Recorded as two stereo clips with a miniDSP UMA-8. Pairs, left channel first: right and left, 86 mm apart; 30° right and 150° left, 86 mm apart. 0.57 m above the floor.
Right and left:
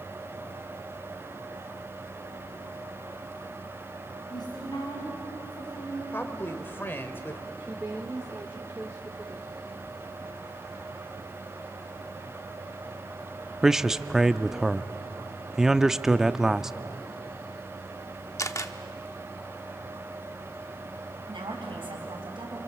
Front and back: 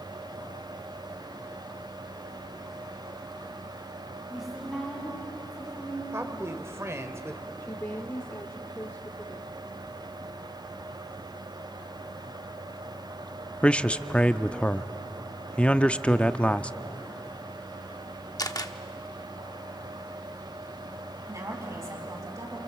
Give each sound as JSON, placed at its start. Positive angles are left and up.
{"t": 4.3, "sound": "a woman speaking", "azimuth_deg": -125, "distance_m": 5.0}
{"t": 6.1, "sound": "a woman speaking", "azimuth_deg": -155, "distance_m": 1.8}
{"t": 7.6, "sound": "a woman speaking", "azimuth_deg": 25, "distance_m": 1.3}
{"t": 13.6, "sound": "a man speaking", "azimuth_deg": 20, "distance_m": 0.6}
{"t": 18.4, "sound": "a camera shutter", "azimuth_deg": -55, "distance_m": 0.9}
{"t": 21.3, "sound": "a woman speaking", "azimuth_deg": 110, "distance_m": 4.5}